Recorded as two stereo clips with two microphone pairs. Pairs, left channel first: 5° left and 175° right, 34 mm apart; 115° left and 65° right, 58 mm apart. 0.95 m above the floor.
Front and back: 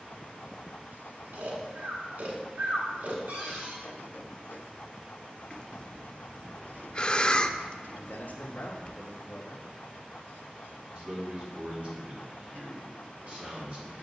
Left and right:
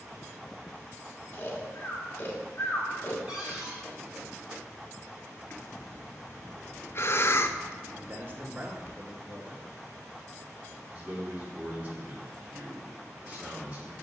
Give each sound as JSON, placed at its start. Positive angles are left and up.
{"t": 1.3, "sound": "snoring", "azimuth_deg": 170, "distance_m": 1.9}
{"t": 3.3, "sound": "a cupboard door", "azimuth_deg": -140, "distance_m": 3.0}
{"t": 5.5, "sound": "breathing", "azimuth_deg": 70, "distance_m": 0.5}
{"t": 8.0, "sound": "a man speaking", "azimuth_deg": -20, "distance_m": 1.7}
{"t": 10.9, "sound": "a man speaking", "azimuth_deg": -125, "distance_m": 3.5}